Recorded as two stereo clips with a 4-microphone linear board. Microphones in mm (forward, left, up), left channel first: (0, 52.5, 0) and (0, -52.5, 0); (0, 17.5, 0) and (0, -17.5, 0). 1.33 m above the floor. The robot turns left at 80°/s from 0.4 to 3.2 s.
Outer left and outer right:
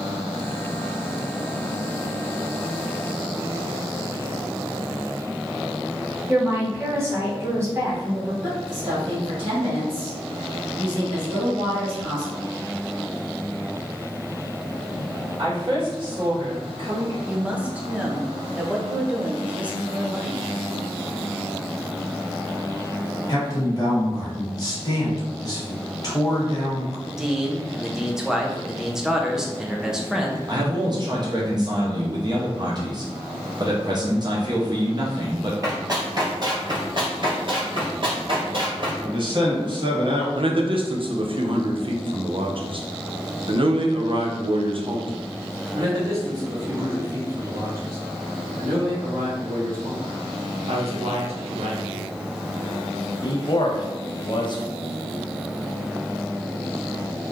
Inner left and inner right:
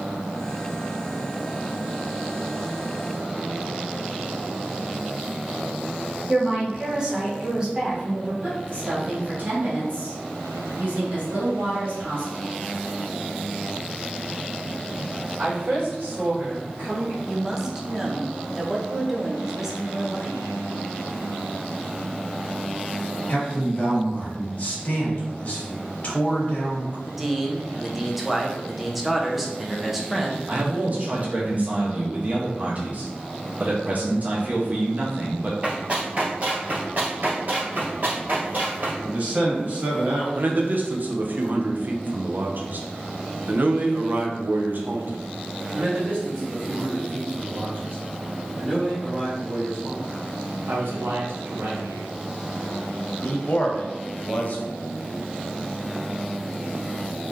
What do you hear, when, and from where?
6.3 s a woman speaking: 25° right (ahead or behind), 1.5 m
8.4 s a woman speaking: 55° right (ahead or behind), 1.9 m
15.4 s a woman speaking: 50° right (ahead or behind), 1.6 m
17.3 s a woman speaking: 15° right (ahead or behind), 0.8 m
23.3 s a man speaking: 40° left (ahead or behind), 1.5 m
27.1 s a man speaking: 5° right (ahead or behind), 0.7 m
30.5 s a man speaking: 40° right (ahead or behind), 0.9 m
35.6 s running footsteps: 35° right (ahead or behind), 2.0 m; by 38.9 s 50° right (ahead or behind), 2.5 m
39.0 s a man speaking: 50° right (ahead or behind), 1.5 m
40.4 s a man speaking: 55° right (ahead or behind), 0.6 m
45.8 s a man speaking: 45° right (ahead or behind), 1.4 m
50.7 s a man speaking: 80° right, 1.2 m
53.2 s a man speaking: 50° left (ahead or behind), 0.8 m